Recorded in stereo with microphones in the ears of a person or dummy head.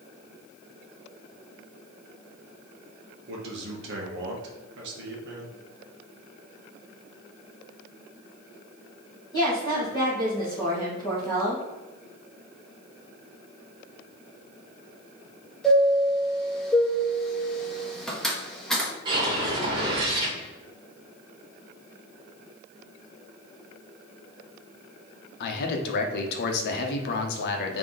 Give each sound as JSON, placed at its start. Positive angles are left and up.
{"t": 3.3, "sound": "a man speaking", "side_deg": -65, "distance_m": 0.9}
{"t": 9.3, "sound": "a woman speaking", "side_deg": 20, "distance_m": 1.5}
{"t": 15.6, "sound": "a chime", "side_deg": 5, "distance_m": 1.0}
{"t": 19.1, "sound": "a whoosh", "side_deg": -20, "distance_m": 1.2}
{"t": 25.4, "sound": "a man speaking", "side_deg": 60, "distance_m": 0.8}